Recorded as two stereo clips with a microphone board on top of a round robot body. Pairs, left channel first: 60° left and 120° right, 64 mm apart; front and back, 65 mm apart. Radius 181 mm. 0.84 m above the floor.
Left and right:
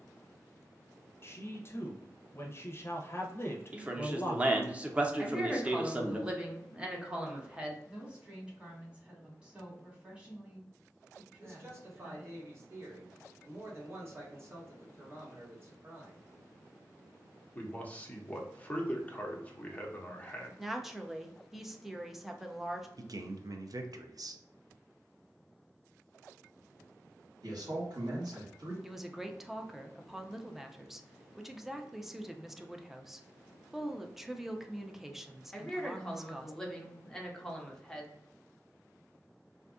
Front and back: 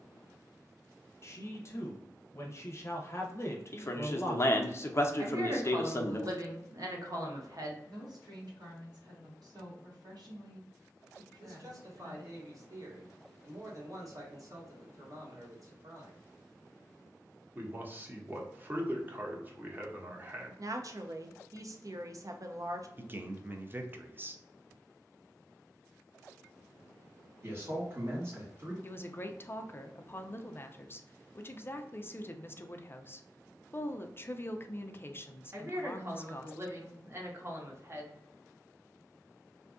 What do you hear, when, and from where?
1.2 s a man speaking: 25° left, 0.8 m
3.7 s a man speaking: 50° right, 0.7 m
5.2 s a woman speaking: 165° left, 1.0 m
7.8 s a woman speaking: 170° left, 1.6 m
11.4 s a man speaking: 165° right, 1.6 m
17.6 s a man speaking: 125° left, 0.9 m
20.6 s a woman speaking: 155° left, 0.6 m
23.0 s a man speaking: 125° right, 0.6 m
27.4 s a man speaking: 130° right, 1.7 m
28.8 s a woman speaking: 35° right, 0.6 m
35.5 s a woman speaking: 140° left, 1.0 m